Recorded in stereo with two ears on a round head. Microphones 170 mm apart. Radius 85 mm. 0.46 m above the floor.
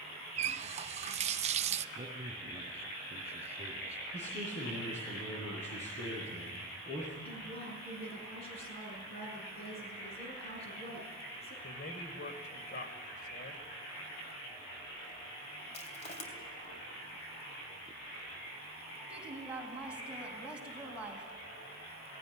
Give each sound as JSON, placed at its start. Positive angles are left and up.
{"t": 0.4, "sound": "a running tap", "side_deg": -35, "distance_m": 0.5}
{"t": 1.9, "sound": "a man speaking", "side_deg": -35, "distance_m": 5.5}
{"t": 4.1, "sound": "a man speaking", "side_deg": 35, "distance_m": 8.0}
{"t": 7.2, "sound": "a woman speaking", "side_deg": 35, "distance_m": 6.5}
{"t": 11.6, "sound": "a man speaking", "side_deg": 50, "distance_m": 2.5}
{"t": 15.7, "sound": "crushing", "side_deg": 35, "distance_m": 3.0}
{"t": 19.1, "sound": "a woman speaking", "side_deg": -5, "distance_m": 3.5}